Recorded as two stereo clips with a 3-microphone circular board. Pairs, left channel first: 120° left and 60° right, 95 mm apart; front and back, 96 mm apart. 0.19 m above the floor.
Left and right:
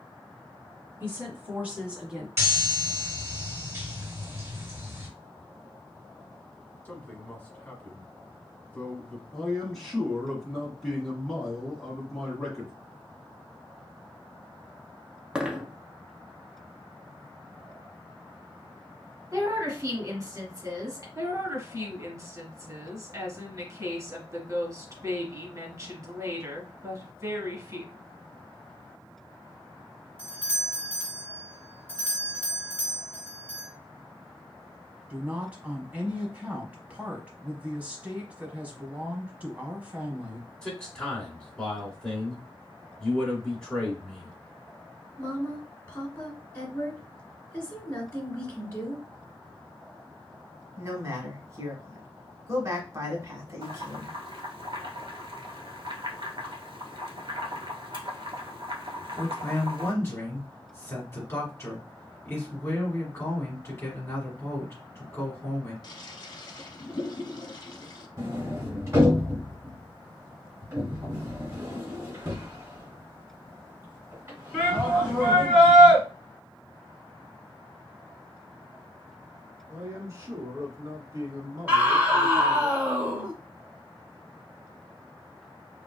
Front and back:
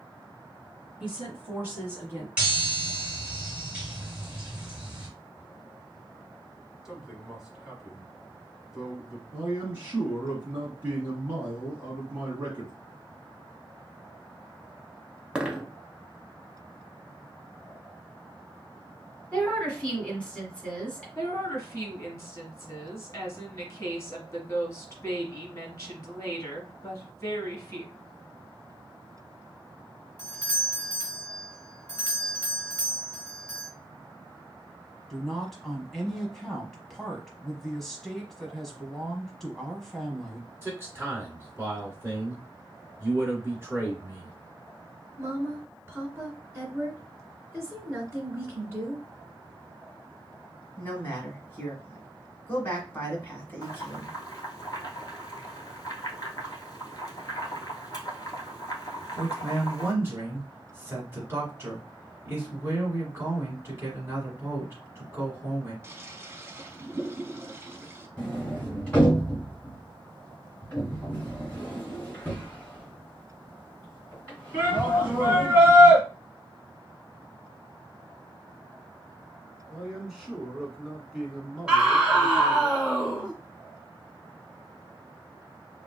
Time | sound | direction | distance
1.0 | a woman speaking | 110° right | 2 m
2.4 | a chime | 110° right | 2 m
6.8 | a man speaking | 105° left | 1.0 m
9.3 | a man speaking | 160° right | 1.1 m
15.3 | a dropped coin | 120° right | 0.5 m
19.3 | a woman speaking | 70° right | 1.6 m
21.1 | a woman speaking | 40° right | 1.2 m
30.2 | a doorbell | 115° right | 2 m
35.1 | a woman speaking | 80° right | 1.0 m
40.6 | a man speaking | 170° right | 1.8 m
45.2 | a woman speaking | 150° left | 1.3 m
50.8 | a man speaking | 50° right | 1.2 m
53.6 | boiling | 45° right | 0.9 m
59.1 | a man speaking | 150° left | 1.3 m
65.8 | a toilet flushing | 130° left | 0.5 m
68.2 | a sliding door | 60° right | 1.8 m
74.5 | a shout | 135° right | 1.9 m
79.7 | a man speaking | 100° right | 1.5 m
81.7 | a scream | 105° right | 1.8 m